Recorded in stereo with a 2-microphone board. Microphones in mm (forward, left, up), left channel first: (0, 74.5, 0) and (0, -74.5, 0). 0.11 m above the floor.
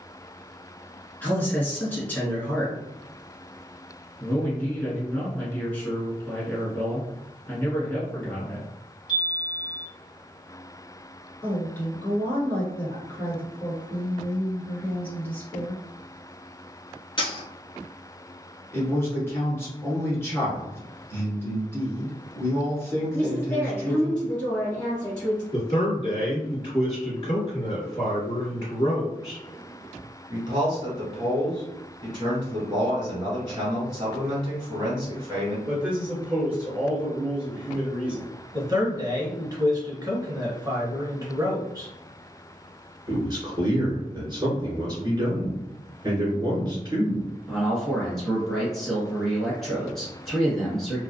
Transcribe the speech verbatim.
Alice has such a tender heart. No, indeed, I do not, my dear sir, replied Arabella. I never have forgotten it. Oh, don't go on like that, cried the poor queen, wringing her hands in despair. It was the Count's only child, and indeed, we all think Missus that Barrett, come to the door and answer to it. The third day, he twisted coconut fiber into ropes. Repulsed at the poles, he turned to the law as another channel, supplementing forensic training. But this is opposed to all the rules of human reason. The third day, he twisted coconut fiber into ropes. It was clear that something must be done, and at once, too. On all four ends were bright silvery electrodes. Three of them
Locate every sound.
1.2 s a man speaking: 10° left (ahead or behind), 1.1 m
4.2 s a man speaking: 10° left (ahead or behind), 1.1 m
9.1 s a chime: 10° right (ahead or behind), 1.9 m
11.4 s a woman speaking: 10° left (ahead or behind), 1.4 m
17.2 s a dropped coin: 35° left (ahead or behind), 0.9 m
18.7 s a man speaking: 15° left (ahead or behind), 1.1 m
23.1 s a woman speaking: 5° left (ahead or behind), 1.3 m
25.5 s a man speaking: 35° left (ahead or behind), 2.0 m
30.3 s a man speaking: 30° right (ahead or behind), 1.5 m
35.7 s a man speaking: 10° right (ahead or behind), 1.6 m
38.5 s a man speaking: 25° right (ahead or behind), 1.3 m
43.1 s a man speaking: 25° right (ahead or behind), 1.4 m
47.5 s a man speaking: centre (ahead or behind), 1.5 m